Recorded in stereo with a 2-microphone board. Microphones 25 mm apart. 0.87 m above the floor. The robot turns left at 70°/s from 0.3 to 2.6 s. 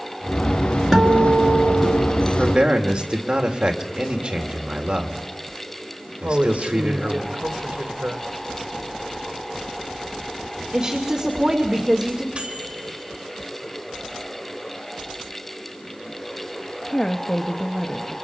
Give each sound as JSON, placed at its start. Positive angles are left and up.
{"t": 0.9, "sound": "a guitar", "azimuth_deg": 180, "distance_m": 2.0}
{"t": 2.4, "sound": "a man speaking", "side_deg": -20, "distance_m": 2.5}
{"t": 6.2, "sound": "a woman speaking", "side_deg": -70, "distance_m": 2.5}
{"t": 10.7, "sound": "a woman speaking", "side_deg": -25, "distance_m": 2.0}
{"t": 12.4, "sound": "a microwave", "side_deg": -40, "distance_m": 3.0}
{"t": 16.9, "sound": "a woman speaking", "side_deg": 35, "distance_m": 0.9}